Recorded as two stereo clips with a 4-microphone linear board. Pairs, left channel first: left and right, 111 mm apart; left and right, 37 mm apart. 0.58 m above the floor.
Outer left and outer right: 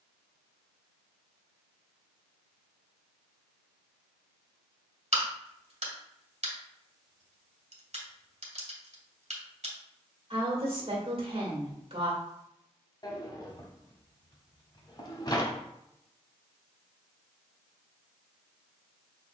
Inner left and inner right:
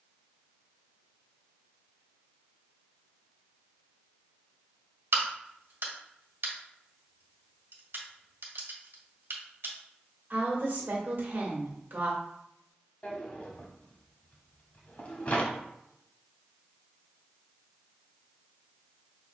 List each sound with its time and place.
5.1 s a crack: 85° right, 1.6 m
10.3 s a woman speaking: 55° right (ahead or behind), 2 m
13.0 s a drawer: 40° left (ahead or behind), 1.1 m